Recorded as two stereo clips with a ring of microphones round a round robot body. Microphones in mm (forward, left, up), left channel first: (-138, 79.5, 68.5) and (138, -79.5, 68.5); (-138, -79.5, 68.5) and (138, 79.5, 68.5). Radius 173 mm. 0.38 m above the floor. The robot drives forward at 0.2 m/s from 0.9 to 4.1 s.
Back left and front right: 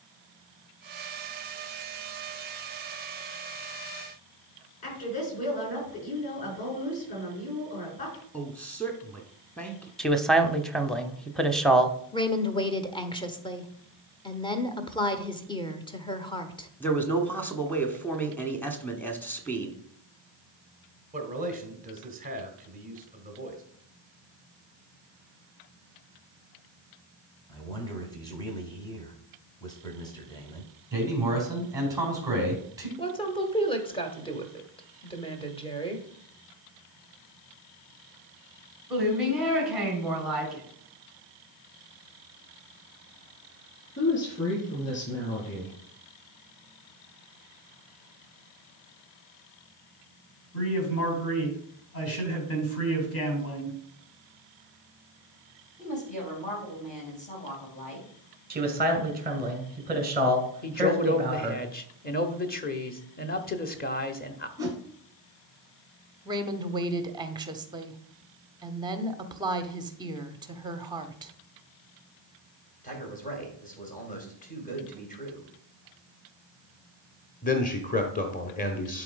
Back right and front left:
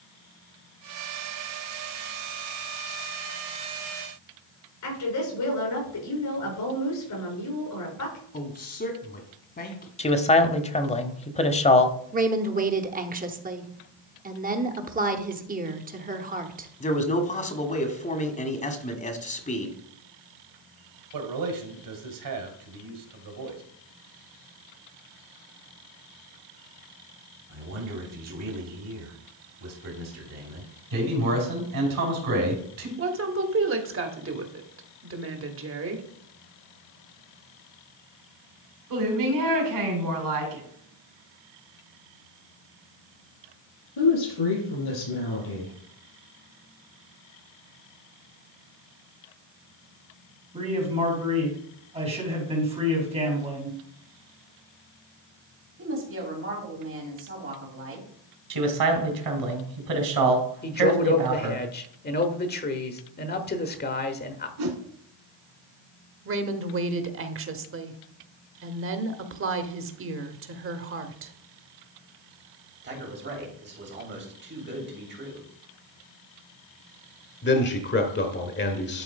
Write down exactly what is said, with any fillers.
After this, we'll learn up that you know a bull moose from a mule or a buck. Oh, certainly. Thank you. She was silently trembling. He put a shawl. Raymond waited anxiously, and then applied his ear to her heart. There was no possible way of forming any estimate as to speed. What relation does this have to the use of the voice? I wonder if he's really here, whispered Mister Damon. Davy Morrison and Thomas Gray. What's Uncle Felix got to do with it? Demanded Jerry. Blooming hurricane, more like it. Who is free from this melody? Free of Marguerite, I should have been free of gambling. He must be a remarkable man in some walk of life. She was silently trembling. He put a shawl. He drove it over the her. hedge, and over the trees, and up to the skies, and up. Raymond waited anxiously, and then applied his ear to her heart. Taggart was right. This was almost too good to be true. Then she crept up on Andy's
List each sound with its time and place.
4.8 s a woman speaking: 170° left, 5 m
8.3 s a woman speaking: 130° right, 1.2 m
10.0 s a man speaking: 125° right, 0.8 m
12.1 s a woman speaking: 80° left, 1.1 m
16.8 s a man speaking: 135° right, 1.3 m
21.1 s a man speaking: 35° left, 1.9 m
27.5 s a man speaking: 70° left, 2 m
30.9 s a man speaking: 50° left, 4 m
33.0 s a woman speaking: 75° left, 1.4 m
38.9 s a woman speaking: 60° left, 3.5 m
44.0 s a woman speaking: 150° right, 5.5 m
50.5 s a man speaking: 105° left, 3.5 m
55.8 s a woman speaking: 80° left, 3.5 m
58.5 s a man speaking: 30° left, 2.5 m
60.6 s a man speaking: 175° right, 1.0 m
64.6 s a whoosh: 50° left, 1.8 m
66.2 s a woman speaking: 40° left, 1.0 m
72.8 s a man speaking: 85° left, 3 m
77.4 s a man speaking: 170° right, 1.0 m